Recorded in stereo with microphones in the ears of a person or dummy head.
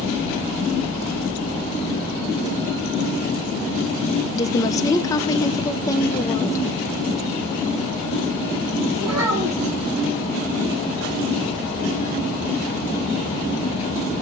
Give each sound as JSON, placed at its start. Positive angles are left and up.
{"t": 4.3, "sound": "a woman speaking", "side_deg": 15, "distance_m": 0.6}
{"t": 9.0, "sound": "a child speaking", "side_deg": -80, "distance_m": 4.5}